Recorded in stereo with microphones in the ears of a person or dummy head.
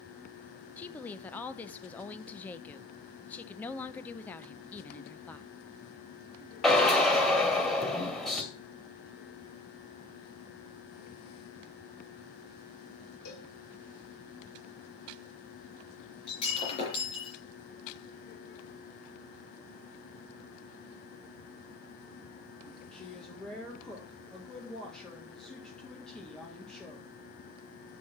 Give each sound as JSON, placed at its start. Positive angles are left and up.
{"t": 0.8, "sound": "a woman speaking", "side_deg": 10, "distance_m": 0.6}
{"t": 6.6, "sound": "a drill", "side_deg": 5, "distance_m": 2.5}
{"t": 13.2, "sound": "a cowbell", "side_deg": 55, "distance_m": 1.8}
{"t": 16.3, "sound": "breaking glass", "side_deg": 35, "distance_m": 3.5}
{"t": 22.9, "sound": "a woman speaking", "side_deg": 5, "distance_m": 1.6}